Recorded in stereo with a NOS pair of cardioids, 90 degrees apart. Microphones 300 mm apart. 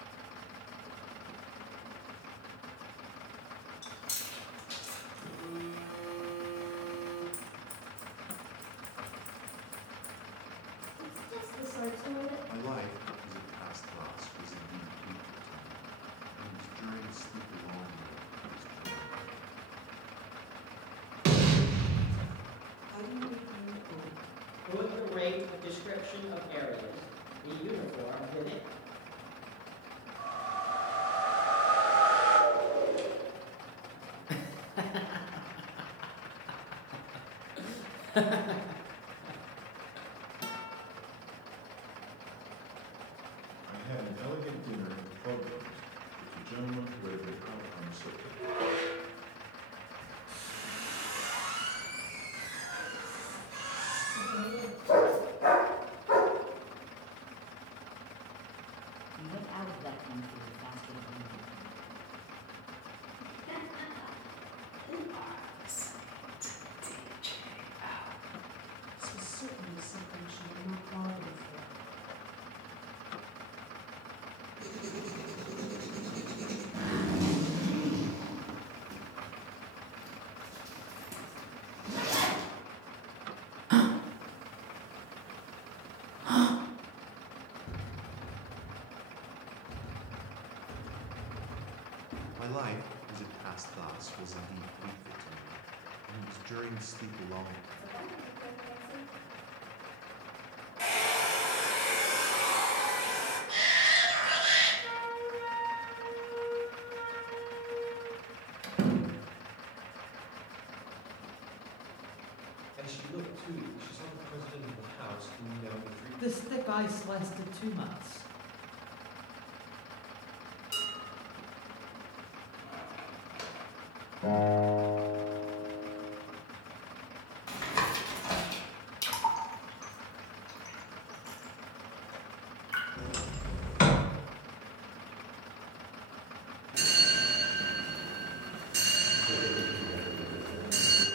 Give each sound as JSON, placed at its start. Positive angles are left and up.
{"t": 3.8, "sound": "chewing", "azimuth_deg": 20, "distance_m": 1.9}
{"t": 5.1, "sound": "a phone buzzing", "azimuth_deg": -25, "distance_m": 0.9}
{"t": 7.3, "sound": "scissors", "azimuth_deg": -5, "distance_m": 0.8}
{"t": 11.0, "sound": "a woman speaking", "azimuth_deg": 55, "distance_m": 0.9}
{"t": 12.5, "sound": "a man speaking", "azimuth_deg": 60, "distance_m": 0.7}
{"t": 18.9, "sound": "a guitar", "azimuth_deg": 20, "distance_m": 1.1}
{"t": 21.2, "sound": "an explosion", "azimuth_deg": -65, "distance_m": 0.7}
{"t": 22.9, "sound": "a woman speaking", "azimuth_deg": 60, "distance_m": 1.4}
{"t": 24.7, "sound": "a man speaking", "azimuth_deg": 40, "distance_m": 1.2}
{"t": 30.2, "sound": "a whoosh", "azimuth_deg": -45, "distance_m": 1.0}
{"t": 34.3, "sound": "laughter", "azimuth_deg": 40, "distance_m": 0.7}
{"t": 40.4, "sound": "a guitar", "azimuth_deg": 15, "distance_m": 0.7}
{"t": 43.7, "sound": "a man speaking", "azimuth_deg": -45, "distance_m": 1.4}
{"t": 48.4, "sound": "dishes clattering", "azimuth_deg": -25, "distance_m": 0.6}
{"t": 50.0, "sound": "a squeak", "azimuth_deg": -60, "distance_m": 1.6}
{"t": 54.2, "sound": "a dog barking", "azimuth_deg": 45, "distance_m": 1.9}
{"t": 59.2, "sound": "a man speaking", "azimuth_deg": 15, "distance_m": 1.1}
{"t": 63.2, "sound": "laughter", "azimuth_deg": 55, "distance_m": 1.4}
{"t": 65.1, "sound": "whispering", "azimuth_deg": 60, "distance_m": 1.7}
{"t": 69.0, "sound": "a woman speaking", "azimuth_deg": 15, "distance_m": 1.1}
{"t": 74.6, "sound": "writing", "azimuth_deg": -30, "distance_m": 0.8}
{"t": 76.7, "sound": "a zipper", "azimuth_deg": -10, "distance_m": 1.1}
{"t": 83.7, "sound": "a gasp", "azimuth_deg": -65, "distance_m": 0.5}
{"t": 87.7, "sound": "tapping", "azimuth_deg": 65, "distance_m": 1.3}
{"t": 92.4, "sound": "a man speaking", "azimuth_deg": -60, "distance_m": 0.6}
{"t": 97.7, "sound": "a woman speaking", "azimuth_deg": 65, "distance_m": 1.6}
{"t": 100.8, "sound": "a hair dryer", "azimuth_deg": 25, "distance_m": 1.6}
{"t": 103.5, "sound": "a shout", "azimuth_deg": -20, "distance_m": 1.2}
{"t": 104.8, "sound": "a flute", "azimuth_deg": 65, "distance_m": 2.0}
{"t": 108.6, "sound": "a door slam", "azimuth_deg": -45, "distance_m": 0.7}
{"t": 112.8, "sound": "a man speaking", "azimuth_deg": 5, "distance_m": 1.4}
{"t": 116.2, "sound": "a man speaking", "azimuth_deg": 45, "distance_m": 0.8}
{"t": 120.7, "sound": "dishes clattering", "azimuth_deg": 40, "distance_m": 1.6}
{"t": 122.6, "sound": "a squeak", "azimuth_deg": 30, "distance_m": 1.5}
{"t": 124.2, "sound": "a guitar", "azimuth_deg": 60, "distance_m": 1.6}
{"t": 127.5, "sound": "tapping", "azimuth_deg": 10, "distance_m": 1.1}
{"t": 129.0, "sound": "a splash", "azimuth_deg": 10, "distance_m": 0.9}
{"t": 133.0, "sound": "a sliding door", "azimuth_deg": 25, "distance_m": 0.9}
{"t": 136.7, "sound": "a bell", "azimuth_deg": -35, "distance_m": 0.6}